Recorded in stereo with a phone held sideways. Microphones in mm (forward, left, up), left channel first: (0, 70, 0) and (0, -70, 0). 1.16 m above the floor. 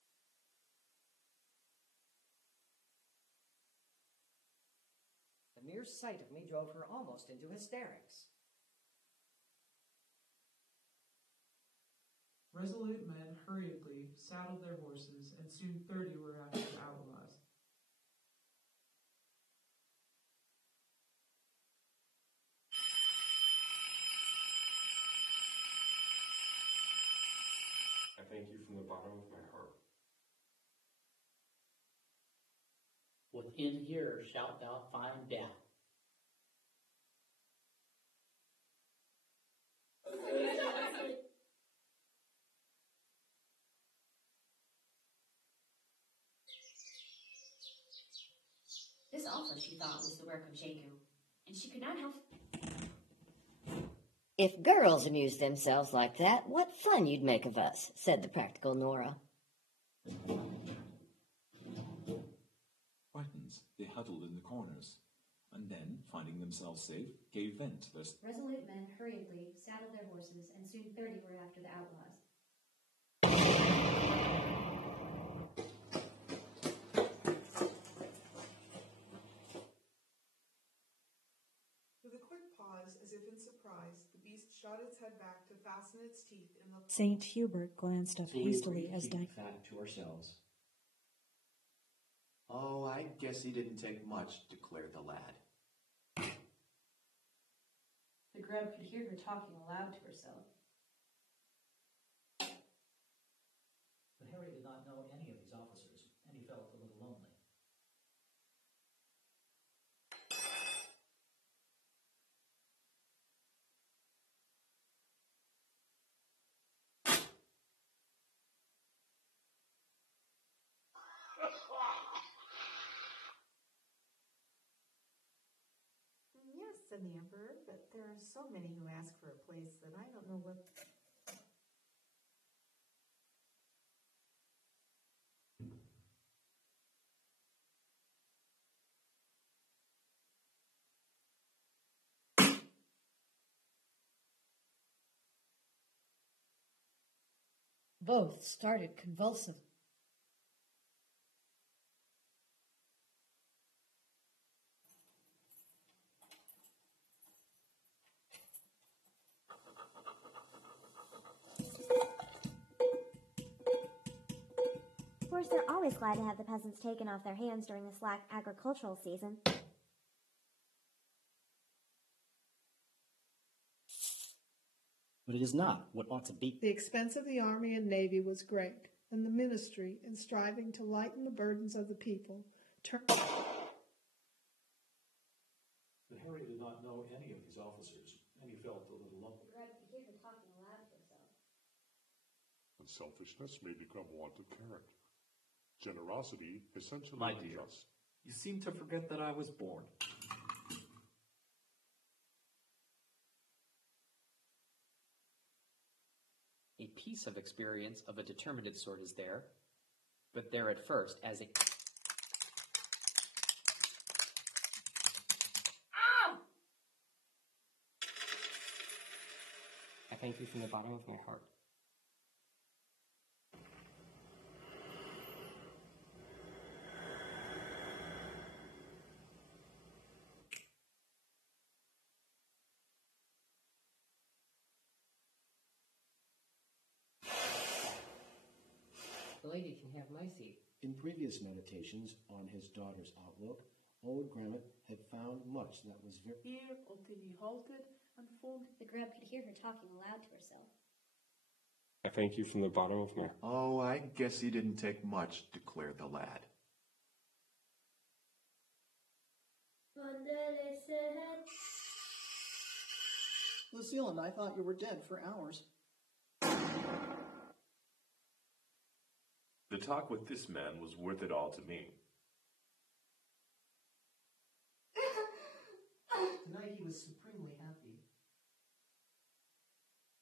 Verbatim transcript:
The mere sight of me drove her almost into hysterics. Resolute men hurriedly saddled their horses, and soon thirty were after the outlaws. I thank you from the bottom of my heart. Within here shalt thou find death. This also she thought was the work of Jacob, and she could not help. If girls amused themselves like that, what fun you'd make of us, said the practical Nora. Frightened, they huddled in the corners, and then, finding themselves safe, gave vent to their... Resolute men hurriedly saddled their horses, and soon thirty were after the outlaws. With a quick pause, as if in surprise, the beast shot its head back to fasten its teeth in the... Saint Hubert glanced up so hastily as Di... fat to ourselves. Oh, I guess he didn't take much, declared the lad. The grub could hear her talking aloud to herself. But Harry did not know any of these officers, and he felt a little lonely. Yes, said the Emperor, but there are so many who ask for a place that I don't know what... Both started convulsively. Of course, they're always glad to have the peasants taken off their hands during the slack agricultural season. But it is not what ought to be. The expense of the army and navy was great, and the ministry, in striving to lighten the burdens of the people, turned... But Harry did not know any of these officers, and he felt a little lonely. The grub could hear her talking aloud to herself. And selfishness may become want of character. Generosity essentially My dear, just. You seem to forget that I was born. A piece of experience of a determinate sort is there, but there at first as a... Ow! I thank you from the bottom of my heart. The lady can have my seat. In previous meditations on his daughter's outlook, old Gremmet had found much that was very... Here until he halted and found... The grub could hear her talking aloud to herself. I thank you from the bottom of my... Oh, I guess he didn't take much, declared the lad. Lucille and I thought you were dead for hours. The talk with this man was worth it all to me. Tonight he was supremely happy.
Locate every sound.
5.6 s a man speaking: 45° left (ahead or behind), 1.7 m; by 8.3 s 70° left (ahead or behind), 2.5 m
12.5 s a woman speaking: 35° left (ahead or behind), 5.5 m
16.5 s a snare drum: 45° left (ahead or behind), 7 m
22.7 s a phone ringing: 10° left (ahead or behind), 4.5 m
28.2 s a man speaking: 65° left (ahead or behind), 9 m
33.3 s a man speaking: 55° left (ahead or behind), 3.5 m
40.1 s laughter: 35° left (ahead or behind), 4 m
46.5 s a bird: 30° left (ahead or behind), 2.0 m
49.1 s a woman speaking: 60° left (ahead or behind), 6.5 m
52.3 s a zipper: 45° left (ahead or behind), 3.5 m
54.4 s a woman speaking: 55° left (ahead or behind), 0.6 m
60.0 s a drawer: 40° left (ahead or behind), 3.5 m
63.1 s a man speaking: 40° left (ahead or behind), 1.7 m
68.2 s a woman speaking: 90° left, 5.5 m
73.2 s an explosion: 55° left (ahead or behind), 1.5 m
75.6 s running footsteps: 35° right (ahead or behind), 1.8 m; by 79.7 s 40° left (ahead or behind), 3.5 m
82.0 s a woman speaking: 75° left (ahead or behind), 5 m
86.9 s a woman speaking: 55° left (ahead or behind), 0.6 m
88.3 s a man speaking: 75° left (ahead or behind), 5.5 m
92.5 s a man speaking: 35° left (ahead or behind), 2.5 m
96.2 s writing: 50° left (ahead or behind), 6.5 m
98.3 s a woman speaking: 40° left (ahead or behind), 6.5 m
102.4 s a snare drum: 40° left (ahead or behind), 2 m
104.2 s a man speaking: 50° left (ahead or behind), 6 m
110.1 s cutlery clinking: 60° left (ahead or behind), 2.5 m
117.0 s tearing paper: 10° left (ahead or behind), 1.6 m
121.0 s a cough: 35° right (ahead or behind), 2.5 m
126.3 s a woman speaking: 20° right (ahead or behind), 3 m
130.7 s tape being pulled: 25° left (ahead or behind), 5.5 m
135.6 s a cupboard door: 30° left (ahead or behind), 4 m
142.4 s a snare drum: 15° right (ahead or behind), 0.7 m
148.0 s a woman speaking: 60° right (ahead or behind), 0.9 m
154.8 s keys jangling: 55° left (ahead or behind), 4 m
159.5 s breathing: 30° right (ahead or behind), 1.0 m
161.6 s dishes clattering: 15° left (ahead or behind), 3.5 m
165.3 s a woman speaking: 10° right (ahead or behind), 0.5 m
169.5 s tapping: 10° left (ahead or behind), 0.8 m
173.9 s a dropped coin: 40° left (ahead or behind), 0.6 m
175.3 s a man speaking: 40° right (ahead or behind), 0.9 m
176.6 s a woman speaking: 70° left (ahead or behind), 0.8 m
183.1 s a gunshot: 55° left (ahead or behind), 1.5 m
186.1 s a man speaking: 80° left, 3.5 m
189.4 s a woman speaking: 30° left (ahead or behind), 6 m
192.8 s a man speaking: 40° right (ahead or behind), 1.1 m
197.2 s a man speaking: 15° right (ahead or behind), 2.5 m
200.0 s a rattle: 30° left (ahead or behind), 3.5 m
206.8 s a man speaking: 40° right (ahead or behind), 1.0 m
211.6 s crushing: 20° left (ahead or behind), 0.7 m
215.9 s a shout: 15° left (ahead or behind), 1.7 m
218.0 s a dropped coin: 5° left (ahead or behind), 2.5 m
220.1 s a man speaking: 55° right (ahead or behind), 1.0 m
223.5 s breathing: 80° left, 6 m
230.5 s a finger snap: 65° left (ahead or behind), 1.3 m
237.2 s a whoosh: 60° left (ahead or behind), 9 m
239.4 s a man speaking: 35° left (ahead or behind), 1.8 m
240.8 s a man speaking: 60° right (ahead or behind), 1.8 m
246.4 s a woman speaking: 20° left (ahead or behind), 2.5 m
248.8 s a woman speaking: 65° left (ahead or behind), 1.6 m
252.0 s a man speaking: 60° left (ahead or behind), 0.7 m
253.4 s a man speaking: 10° right (ahead or behind), 1.3 m
260.0 s singing: 35° left (ahead or behind), 7.5 m
261.5 s cutlery clinking: 70° left (ahead or behind), 1.9 m
263.7 s a woman speaking: 35° right (ahead or behind), 1.7 m
266.4 s an explosion: 20° right (ahead or behind), 0.6 m
269.7 s a man speaking: 15° right (ahead or behind), 1.8 m
274.9 s a gasp: 70° left (ahead or behind), 4.5 m
276.4 s a man speaking: 40° left (ahead or behind), 9 m